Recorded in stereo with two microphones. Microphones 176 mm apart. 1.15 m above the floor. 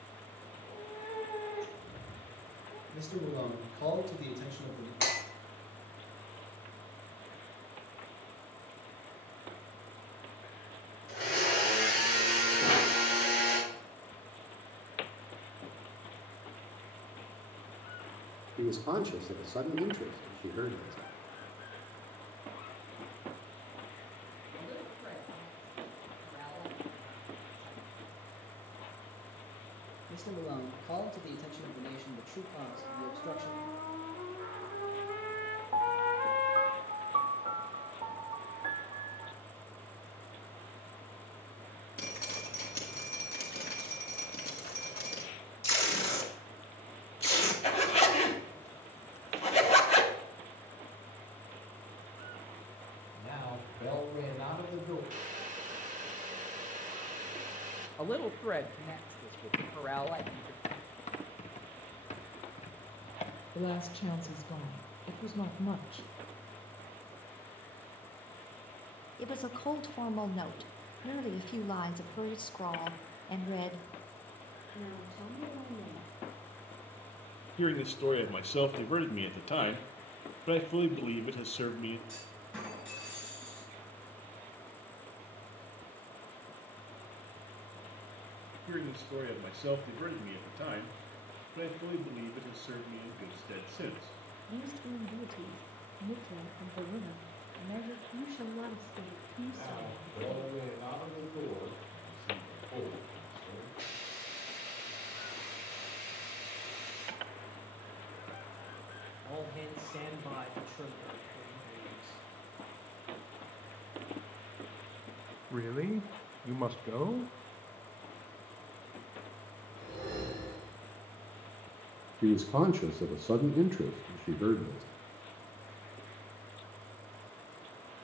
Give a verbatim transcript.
Mister Wulong called to the attention of the... He was conscious of a sudden interest as she heard this. Mister Wulong called to the attention of the nation the true cause of the obstruction. A little thread connects this with the corral lighting. The last chance is gone. It was not much. It was a cold formal note, merely a few lines of hurried scrawl, and read, "Now tell me my name." Hearing this story of myself diverted me at the time, but I fully believe it has served me Hearing the story of myself diverted me at the time, but I fully believe it has served me in good stead since. These three deities, Mitra and Varuna, measured you shall not escape peace. Now, go away out of the door and see the whole story. All hands stand by for trigger when he leaves. Really? You must go? She was conscious of a sudden interest as she heard this.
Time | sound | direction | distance
0.5 | a cat meowing | 40° left (ahead or behind) | 2.5 m
2.9 | a man speaking | 85° left | 3.5 m
5.0 | breaking glass | 85° left | 4.5 m
11.1 | a blender | 60° left (ahead or behind) | 4 m
12.6 | a whoosh | 40° left (ahead or behind) | 2.5 m
18.6 | a man speaking | 25° right (ahead or behind) | 1.3 m
24.6 | a woman speaking | 5° left (ahead or behind) | 3.5 m
30.1 | a man speaking | 50° left (ahead or behind) | 1.1 m
32.6 | a trumpet | 70° left (ahead or behind) | 1.9 m
35.7 | a piano | 40° right (ahead or behind) | 0.5 m
42.0 | dripping | 60° left (ahead or behind) | 2 m
45.6 | tape being pulled | 35° left (ahead or behind) | 2.0 m
47.6 | a zipper | 35° left (ahead or behind) | 1.1 m
53.2 | a man speaking | 70° left (ahead or behind) | 3.5 m
55.1 | boiling | 45° right (ahead or behind) | 0.9 m
58.0 | a woman speaking | 10° left (ahead or behind) | 0.5 m
59.5 | typing on a keyboard | 40° left (ahead or behind) | 0.7 m
63.5 | a woman speaking | 30° left (ahead or behind) | 0.6 m
69.2 | a woman speaking | 30° left (ahead or behind) | 0.7 m
74.7 | a woman speaking | 35° left (ahead or behind) | 1.8 m
77.6 | a man speaking | 35° left (ahead or behind) | 0.7 m
82.1 | a clunk | 5° left (ahead or behind) | 4 m
88.7 | a man speaking | 80° right | 0.8 m
94.5 | a woman speaking | 25° right (ahead or behind) | 0.7 m
98.1 | a woman speaking | 10° right (ahead or behind) | 1.0 m
99.5 | a man speaking | 30° left (ahead or behind) | 3.5 m
103.8 | a hiss | 80° left | 2.5 m
109.2 | a man speaking | 10° right (ahead or behind) | 1.0 m
115.5 | a man speaking | 10° right (ahead or behind) | 0.5 m
119.8 | a whoosh | 80° left | 4 m
122.2 | a man speaking | 15° right (ahead or behind) | 0.5 m